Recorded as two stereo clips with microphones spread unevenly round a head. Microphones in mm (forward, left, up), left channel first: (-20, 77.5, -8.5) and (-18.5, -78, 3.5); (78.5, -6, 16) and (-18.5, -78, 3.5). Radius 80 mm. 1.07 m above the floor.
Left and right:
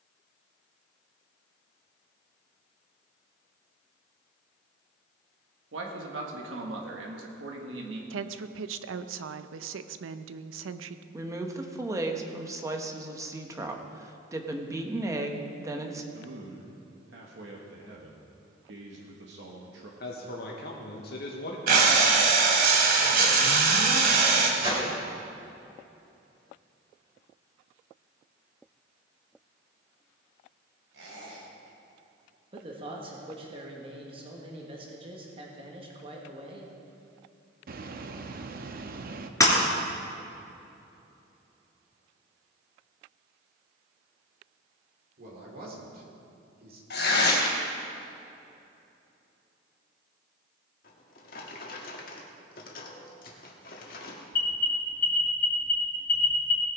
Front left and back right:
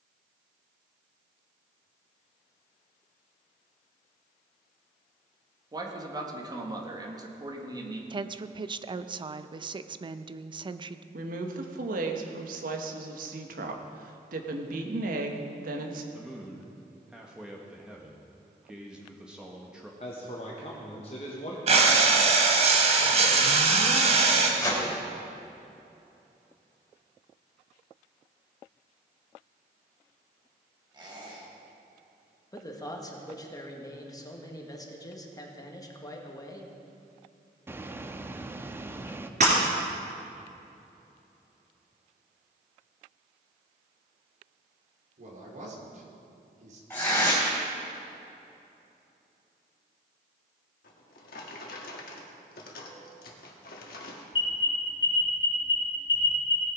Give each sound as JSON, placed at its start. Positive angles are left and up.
{"t": 5.7, "sound": "a man speaking", "azimuth_deg": -90, "distance_m": 1.9}
{"t": 8.1, "sound": "a woman speaking", "azimuth_deg": -90, "distance_m": 0.6}
{"t": 11.1, "sound": "a woman speaking", "azimuth_deg": -160, "distance_m": 1.2}
{"t": 16.1, "sound": "a man speaking", "azimuth_deg": -60, "distance_m": 1.2}
{"t": 20.0, "sound": "a man speaking", "azimuth_deg": 85, "distance_m": 1.4}
{"t": 21.7, "sound": "breathing", "azimuth_deg": -110, "distance_m": 1.8}
{"t": 24.6, "sound": "a whoosh", "azimuth_deg": -25, "distance_m": 3.0}
{"t": 30.9, "sound": "a squeak", "azimuth_deg": -85, "distance_m": 4.0}
{"t": 32.5, "sound": "a man speaking", "azimuth_deg": -25, "distance_m": 1.6}
{"t": 37.7, "sound": "a bird", "azimuth_deg": -70, "distance_m": 0.7}
{"t": 39.4, "sound": "breaking glass", "azimuth_deg": 165, "distance_m": 3.0}
{"t": 45.2, "sound": "a man speaking", "azimuth_deg": -120, "distance_m": 3.0}
{"t": 46.9, "sound": "tearing paper", "azimuth_deg": 115, "distance_m": 4.0}
{"t": 50.8, "sound": "a drawer", "azimuth_deg": 50, "distance_m": 1.4}
{"t": 54.3, "sound": "an alarm", "azimuth_deg": 95, "distance_m": 2.5}